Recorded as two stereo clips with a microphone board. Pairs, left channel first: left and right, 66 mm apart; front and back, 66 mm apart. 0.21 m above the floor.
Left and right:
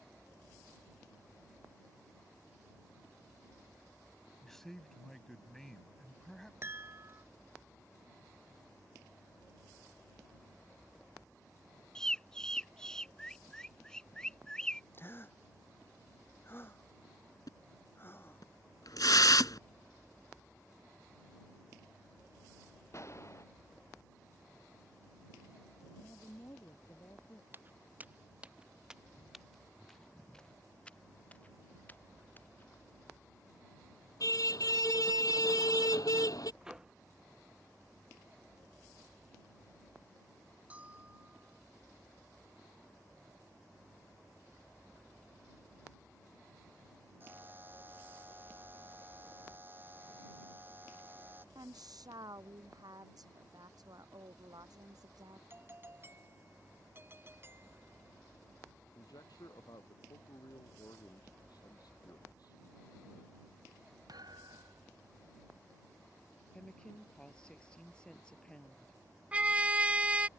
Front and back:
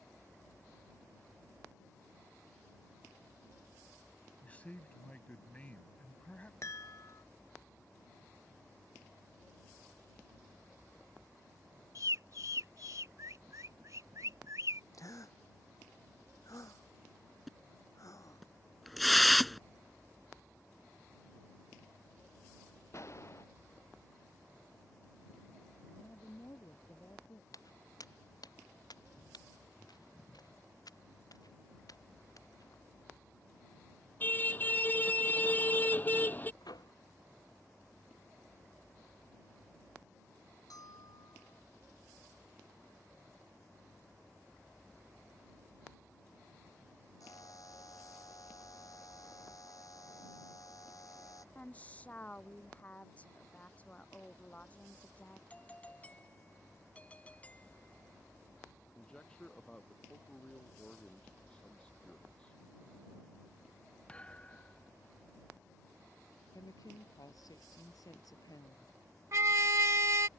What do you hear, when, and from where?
4.4 s a man speaking: 10° left
6.6 s a chime: 40° right
11.9 s a bird: 165° left
14.9 s a gasp: 30° left
17.5 s a splash: 90° left
22.9 s a gunshot: 45° left
26.0 s a woman speaking: 45° left
27.5 s footsteps: 30° right; by 32.8 s 30° left
34.2 s a car horn: 60° left
36.6 s a microwave: 10° right
40.7 s a bell: 20° right
47.2 s a buzzer: 30° right
51.5 s a woman speaking: 70° right
55.5 s a doorbell: 60° right
59.0 s a man speaking: 75° left
64.1 s a thud: 75° right
66.5 s a woman speaking: 15° left
69.3 s a trumpet: 155° right